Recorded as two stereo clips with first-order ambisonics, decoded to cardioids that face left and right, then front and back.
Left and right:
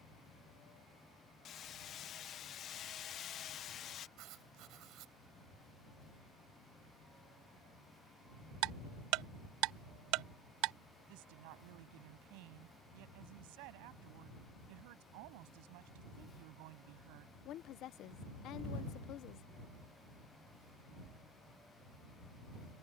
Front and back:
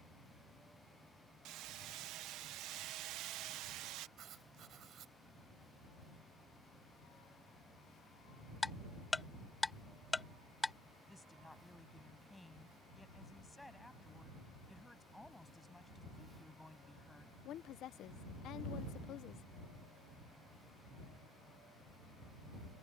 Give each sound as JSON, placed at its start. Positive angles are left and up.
{"t": 1.4, "sound": "hammering", "azimuth_deg": 145}
{"t": 4.2, "sound": "writing", "azimuth_deg": -130}
{"t": 8.6, "sound": "ticking", "azimuth_deg": -80}
{"t": 11.1, "sound": "a woman speaking", "azimuth_deg": -85}
{"t": 17.4, "sound": "a woman speaking", "azimuth_deg": 45}